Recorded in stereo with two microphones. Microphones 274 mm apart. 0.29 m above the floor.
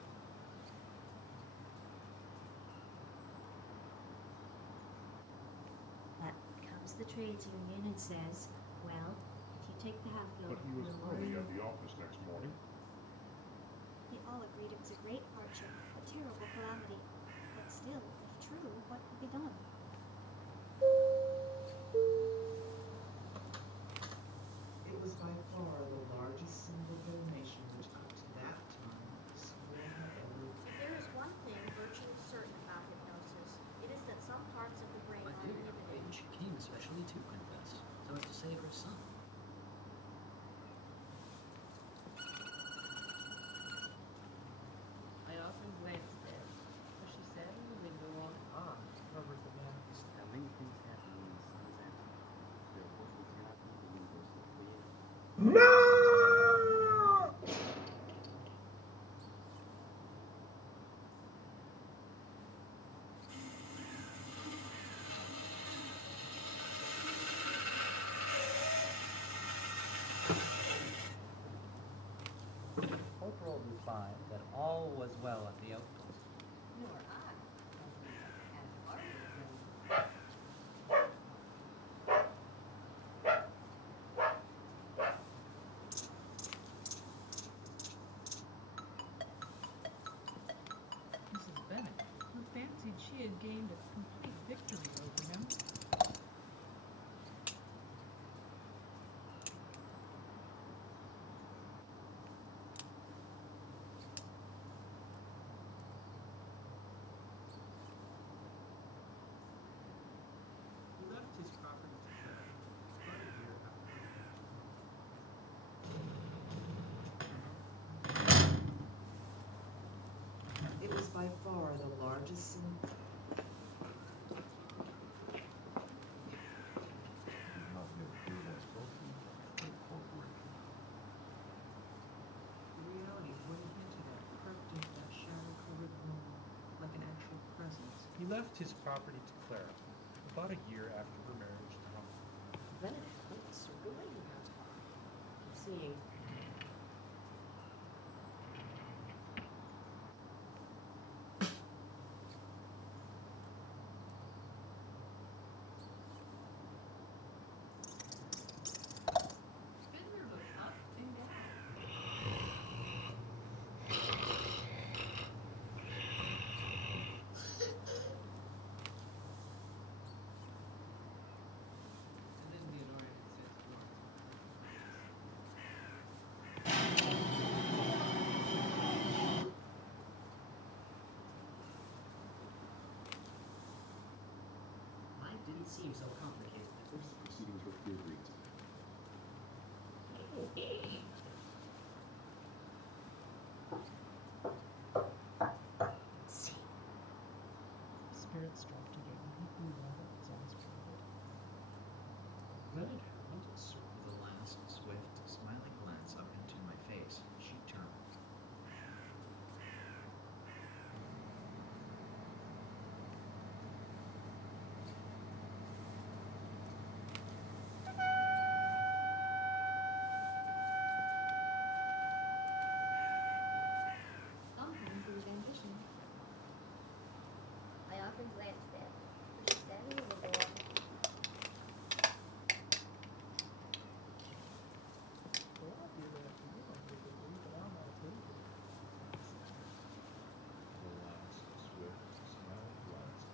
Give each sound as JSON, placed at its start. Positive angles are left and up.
{"t": 6.2, "sound": "a woman speaking", "side_deg": -30, "distance_m": 3.0}
{"t": 10.5, "sound": "a man speaking", "side_deg": -25, "distance_m": 2.5}
{"t": 14.1, "sound": "a woman speaking", "side_deg": -20, "distance_m": 3.0}
{"t": 20.8, "sound": "a chime", "side_deg": -20, "distance_m": 1.0}
{"t": 24.8, "sound": "a woman speaking", "side_deg": -65, "distance_m": 4.5}
{"t": 30.6, "sound": "a woman speaking", "side_deg": -70, "distance_m": 4.5}
{"t": 35.2, "sound": "a man speaking", "side_deg": -60, "distance_m": 3.0}
{"t": 42.2, "sound": "a violin", "side_deg": -35, "distance_m": 1.0}
{"t": 45.2, "sound": "a woman speaking", "side_deg": -50, "distance_m": 2.5}
{"t": 48.5, "sound": "a man speaking", "side_deg": 20, "distance_m": 1.5}
{"t": 50.1, "sound": "a man speaking", "side_deg": -10, "distance_m": 1.9}
{"t": 55.4, "sound": "a scream", "side_deg": -10, "distance_m": 1.1}
{"t": 57.4, "sound": "a gunshot", "side_deg": -10, "distance_m": 3.5}
{"t": 63.3, "sound": "sawing", "side_deg": -85, "distance_m": 7.5}
{"t": 70.1, "sound": "a drawer", "side_deg": -80, "distance_m": 6.0}
{"t": 73.2, "sound": "a man speaking", "side_deg": -10, "distance_m": 1.8}
{"t": 76.7, "sound": "a woman speaking", "side_deg": 15, "distance_m": 3.5}
{"t": 79.9, "sound": "a dog barking", "side_deg": -25, "distance_m": 9.5}
{"t": 85.9, "sound": "dripping", "side_deg": -85, "distance_m": 7.0}
{"t": 88.8, "sound": "a ringtone", "side_deg": -50, "distance_m": 1.4}
{"t": 91.3, "sound": "a woman speaking", "side_deg": -45, "distance_m": 1.2}
{"t": 94.7, "sound": "scissors", "side_deg": 30, "distance_m": 0.9}
{"t": 97.5, "sound": "a crack", "side_deg": -5, "distance_m": 0.7}
{"t": 111.0, "sound": "a man speaking", "side_deg": -60, "distance_m": 5.0}
{"t": 115.8, "sound": "an explosion", "side_deg": -75, "distance_m": 6.5}
{"t": 117.2, "sound": "a rattle", "side_deg": -50, "distance_m": 0.7}
{"t": 120.8, "sound": "a woman speaking", "side_deg": -60, "distance_m": 3.5}
{"t": 122.8, "sound": "footsteps", "side_deg": -45, "distance_m": 1.0}
{"t": 127.5, "sound": "a man speaking", "side_deg": 10, "distance_m": 1.6}
{"t": 129.6, "sound": "a finger snap", "side_deg": -10, "distance_m": 5.0}
{"t": 132.8, "sound": "a woman speaking", "side_deg": -65, "distance_m": 2.5}
{"t": 138.2, "sound": "a man speaking", "side_deg": -35, "distance_m": 1.3}
{"t": 142.7, "sound": "a man speaking", "side_deg": 10, "distance_m": 3.5}
{"t": 146.0, "sound": "a drawer", "side_deg": 35, "distance_m": 1.5}
{"t": 151.4, "sound": "a snare drum", "side_deg": -55, "distance_m": 1.1}
{"t": 157.8, "sound": "scissors", "side_deg": 15, "distance_m": 2.5}
{"t": 159.8, "sound": "a woman speaking", "side_deg": -80, "distance_m": 7.5}
{"t": 161.7, "sound": "snoring", "side_deg": -25, "distance_m": 1.3}
{"t": 167.3, "sound": "a baby crying", "side_deg": -85, "distance_m": 7.0}
{"t": 172.4, "sound": "a man speaking", "side_deg": -70, "distance_m": 5.5}
{"t": 176.7, "sound": "an alarm", "side_deg": 25, "distance_m": 2.5}
{"t": 185.2, "sound": "a man speaking", "side_deg": -50, "distance_m": 4.5}
{"t": 186.9, "sound": "a man speaking", "side_deg": 0, "distance_m": 3.0}
{"t": 190.1, "sound": "a squeak", "side_deg": 10, "distance_m": 1.9}
{"t": 193.7, "sound": "knocking", "side_deg": -15, "distance_m": 7.0}
{"t": 196.3, "sound": "whispering", "side_deg": 10, "distance_m": 1.8}
{"t": 198.1, "sound": "a woman speaking", "side_deg": 30, "distance_m": 1.7}
{"t": 202.6, "sound": "a man speaking", "side_deg": -70, "distance_m": 6.0}
{"t": 203.9, "sound": "a man speaking", "side_deg": -70, "distance_m": 5.0}
{"t": 210.9, "sound": "a microwave", "side_deg": -40, "distance_m": 1.9}
{"t": 217.9, "sound": "a trumpet", "side_deg": -30, "distance_m": 1.3}
{"t": 224.6, "sound": "a woman speaking", "side_deg": -70, "distance_m": 7.0}
{"t": 227.9, "sound": "a woman speaking", "side_deg": -10, "distance_m": 4.5}
{"t": 229.5, "sound": "crumpling", "side_deg": -30, "distance_m": 0.6}
{"t": 235.6, "sound": "a man speaking", "side_deg": 25, "distance_m": 1.6}
{"t": 240.7, "sound": "a man speaking", "side_deg": 10, "distance_m": 4.0}